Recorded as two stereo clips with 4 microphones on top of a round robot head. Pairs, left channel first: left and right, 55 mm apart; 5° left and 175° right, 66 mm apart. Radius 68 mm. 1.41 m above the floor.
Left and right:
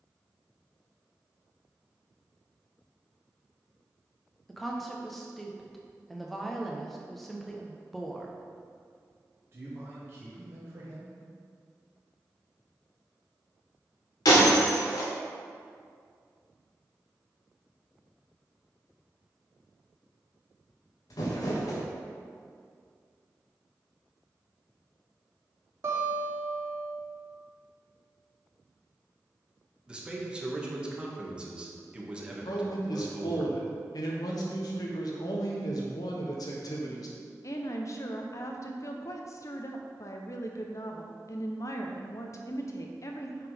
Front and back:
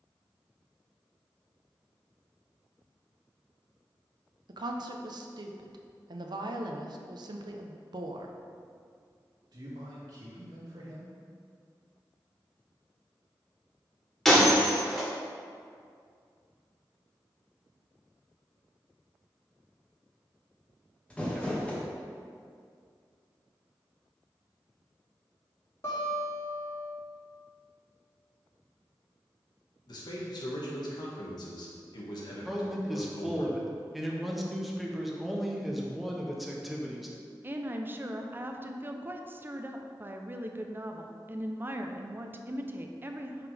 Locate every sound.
4.5 s a woman speaking: straight behind, 0.9 m
9.5 s a man speaking: 140° right, 2.5 m
14.2 s breaking glass: 90° left, 1.7 m
21.1 s crumpling: 75° left, 1.7 m
25.8 s a guitar: 55° right, 3 m
29.9 s a man speaking: 20° right, 2.0 m
32.5 s a man speaking: 95° left, 1.4 m
37.4 s a woman speaking: 125° left, 0.8 m